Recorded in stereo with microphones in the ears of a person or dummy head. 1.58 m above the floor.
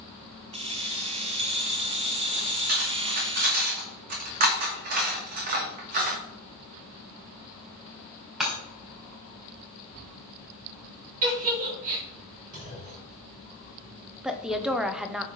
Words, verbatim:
But Theodora had not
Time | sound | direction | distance
0.5 | keys jangling | 30° right (ahead or behind) | 1.0 m
2.7 | cutlery clinking | 50° right (ahead or behind) | 2.0 m
8.4 | breaking glass | 5° right (ahead or behind) | 3 m
11.2 | a giggle | 40° right (ahead or behind) | 2.5 m
12.5 | a clunk | 40° right (ahead or behind) | 4.5 m
14.2 | a woman speaking | 5° right (ahead or behind) | 0.7 m